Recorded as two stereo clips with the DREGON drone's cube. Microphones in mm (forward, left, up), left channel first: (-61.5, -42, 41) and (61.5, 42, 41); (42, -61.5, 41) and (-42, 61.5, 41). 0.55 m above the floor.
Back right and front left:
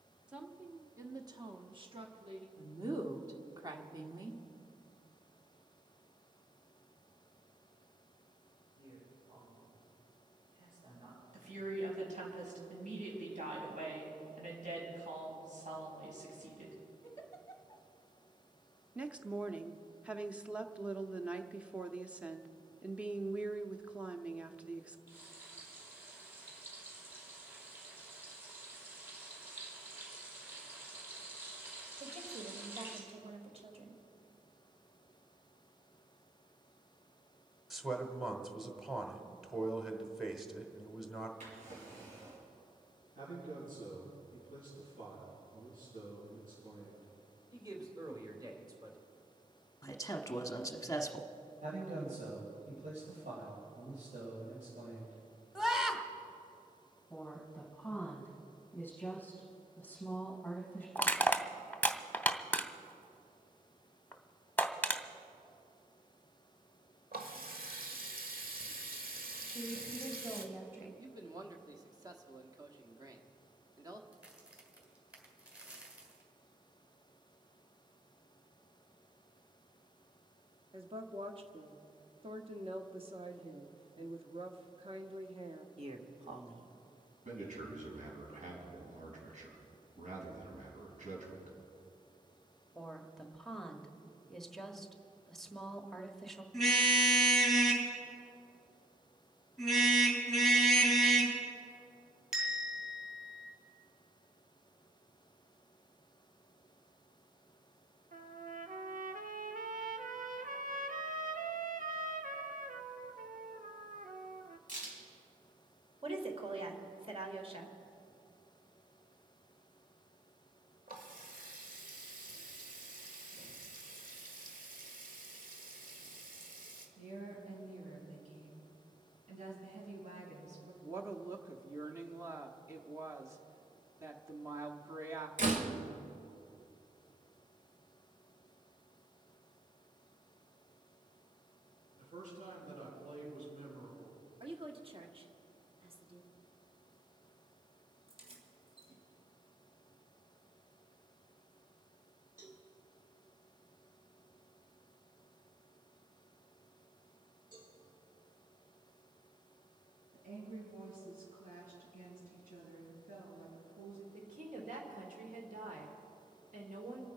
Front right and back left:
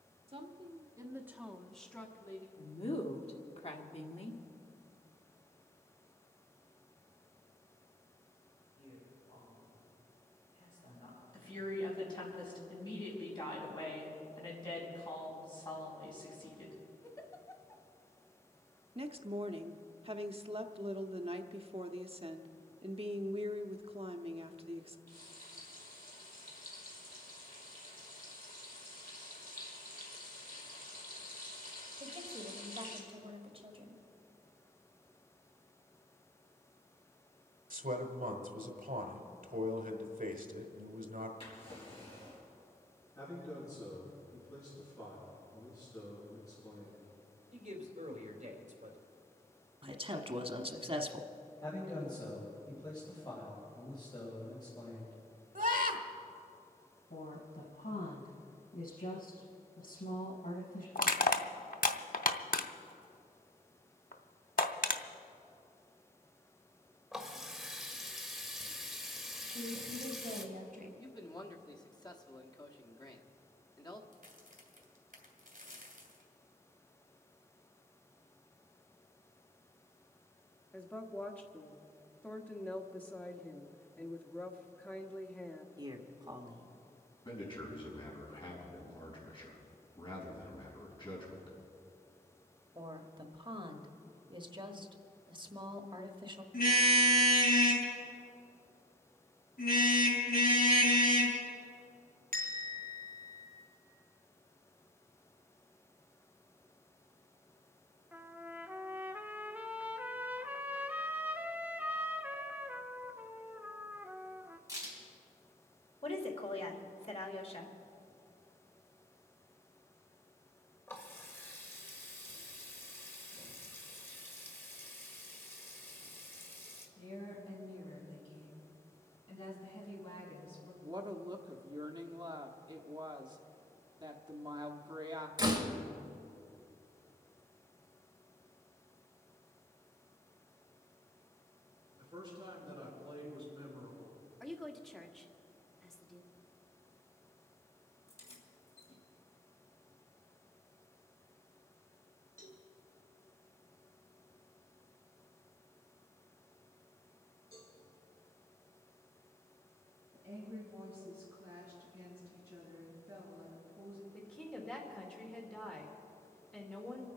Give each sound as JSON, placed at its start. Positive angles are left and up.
{"t": 0.3, "sound": "a woman speaking", "azimuth_deg": 115, "distance_m": 1.1}
{"t": 2.6, "sound": "a woman speaking", "azimuth_deg": -25, "distance_m": 1.4}
{"t": 8.8, "sound": "a man speaking", "azimuth_deg": -15, "distance_m": 7.0}
{"t": 11.3, "sound": "a woman speaking", "azimuth_deg": 0, "distance_m": 5.0}
{"t": 17.0, "sound": "a giggle", "azimuth_deg": -95, "distance_m": 1.2}
{"t": 18.9, "sound": "a woman speaking", "azimuth_deg": 110, "distance_m": 0.8}
{"t": 25.1, "sound": "frying", "azimuth_deg": -40, "distance_m": 4.5}
{"t": 32.0, "sound": "a woman speaking", "azimuth_deg": 75, "distance_m": 2.0}
{"t": 37.7, "sound": "a man speaking", "azimuth_deg": 120, "distance_m": 1.6}
{"t": 41.4, "sound": "a drawer", "azimuth_deg": -5, "distance_m": 5.5}
{"t": 43.1, "sound": "a man speaking", "azimuth_deg": 10, "distance_m": 6.0}
{"t": 47.5, "sound": "a man speaking", "azimuth_deg": 95, "distance_m": 2.5}
{"t": 49.8, "sound": "a man speaking", "azimuth_deg": 155, "distance_m": 1.1}
{"t": 51.6, "sound": "a man speaking", "azimuth_deg": 5, "distance_m": 3.0}
{"t": 55.5, "sound": "a scream", "azimuth_deg": 120, "distance_m": 1.6}
{"t": 57.1, "sound": "a woman speaking", "azimuth_deg": -70, "distance_m": 4.5}
{"t": 61.0, "sound": "crushing", "azimuth_deg": -70, "distance_m": 0.8}
{"t": 67.1, "sound": "a running tap", "azimuth_deg": 35, "distance_m": 1.5}
{"t": 69.5, "sound": "a woman speaking", "azimuth_deg": 110, "distance_m": 3.5}
{"t": 71.0, "sound": "a man speaking", "azimuth_deg": -15, "distance_m": 1.3}
{"t": 74.1, "sound": "a crack", "azimuth_deg": 115, "distance_m": 3.0}
{"t": 80.7, "sound": "a woman speaking", "azimuth_deg": 20, "distance_m": 1.2}
{"t": 85.8, "sound": "a man speaking", "azimuth_deg": 70, "distance_m": 1.6}
{"t": 87.2, "sound": "a man speaking", "azimuth_deg": 0, "distance_m": 4.5}
{"t": 92.8, "sound": "a woman speaking", "azimuth_deg": 130, "distance_m": 1.2}
{"t": 96.5, "sound": "a car horn", "azimuth_deg": -55, "distance_m": 4.5}
{"t": 102.3, "sound": "a bell", "azimuth_deg": 120, "distance_m": 2.5}
{"t": 108.1, "sound": "a trumpet", "azimuth_deg": 45, "distance_m": 0.9}
{"t": 114.7, "sound": "a crack", "azimuth_deg": 55, "distance_m": 5.5}
{"t": 116.0, "sound": "a woman speaking", "azimuth_deg": -15, "distance_m": 1.9}
{"t": 120.9, "sound": "a running tap", "azimuth_deg": 20, "distance_m": 1.6}
{"t": 127.0, "sound": "a woman speaking", "azimuth_deg": -5, "distance_m": 5.0}
{"t": 130.8, "sound": "a woman speaking", "azimuth_deg": 90, "distance_m": 1.0}
{"t": 135.4, "sound": "a door slam", "azimuth_deg": 65, "distance_m": 1.5}
{"t": 142.0, "sound": "a man speaking", "azimuth_deg": 65, "distance_m": 6.5}
{"t": 144.4, "sound": "a woman speaking", "azimuth_deg": 30, "distance_m": 1.4}
{"t": 148.1, "sound": "keys jangling", "azimuth_deg": -10, "distance_m": 2.5}
{"t": 152.4, "sound": "a cowbell", "azimuth_deg": 110, "distance_m": 3.0}
{"t": 157.5, "sound": "a cowbell", "azimuth_deg": 5, "distance_m": 7.0}
{"t": 160.1, "sound": "a woman speaking", "azimuth_deg": 45, "distance_m": 7.0}
{"t": 164.1, "sound": "a woman speaking", "azimuth_deg": 25, "distance_m": 2.0}